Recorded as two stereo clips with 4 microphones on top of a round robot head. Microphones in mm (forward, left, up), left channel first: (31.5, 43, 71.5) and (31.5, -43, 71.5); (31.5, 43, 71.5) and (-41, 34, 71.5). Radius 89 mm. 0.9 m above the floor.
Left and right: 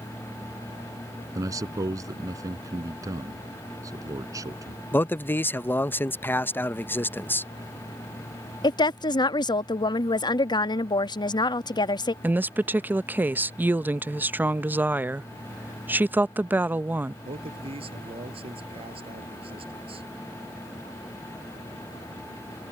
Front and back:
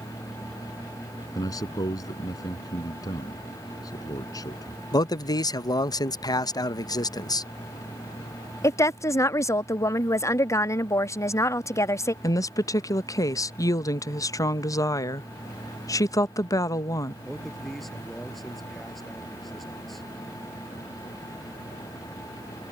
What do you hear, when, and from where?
1.4 s a man speaking: 40° right
4.9 s a man speaking: 25° left
8.6 s a woman speaking: 55° left
12.2 s a woman speaking: 25° right
17.2 s a man speaking: 80° right